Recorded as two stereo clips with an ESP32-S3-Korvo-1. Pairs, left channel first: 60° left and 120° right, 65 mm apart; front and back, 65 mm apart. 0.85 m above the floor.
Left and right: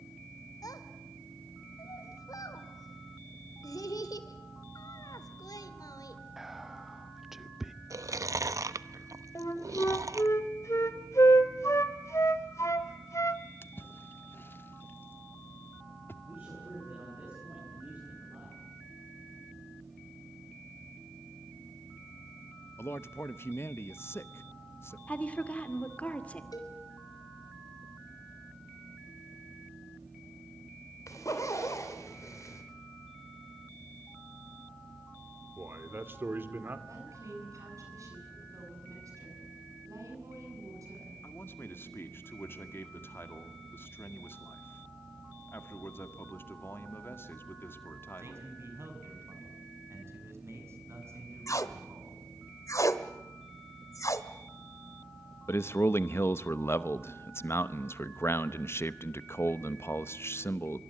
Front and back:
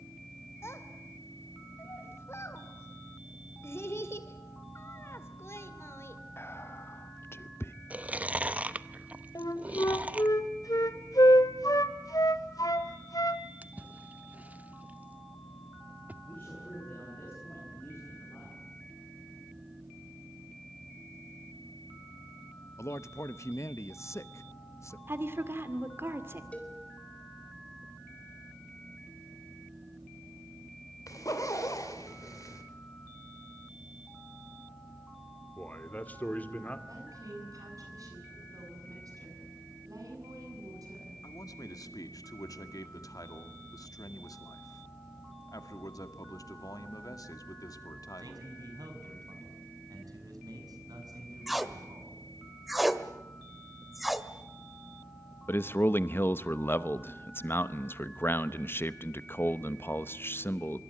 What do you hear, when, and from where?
0.6 s a child speaking: 45° left, 1.9 m
6.4 s whispering: 35° right, 0.6 m
7.9 s chewing: 115° right, 0.7 m
9.3 s a flute: 20° left, 1.6 m
13.6 s a splash: 115° left, 0.8 m
16.2 s a man speaking: 70° right, 8 m
22.8 s a man speaking: 25° left, 0.8 m
25.1 s a woman speaking: 125° left, 2 m
26.5 s a cowbell: 70° left, 4 m
31.1 s a zipper: 25° left, 3 m
35.6 s a man speaking: 65° right, 2 m
36.9 s a woman speaking: 155° right, 9 m
41.2 s a man speaking: 10° left, 2.0 m
48.2 s a man speaking: 165° right, 6.5 m
51.5 s tape being pulled: 90° left, 1.2 m
55.5 s a man speaking: 35° left, 0.8 m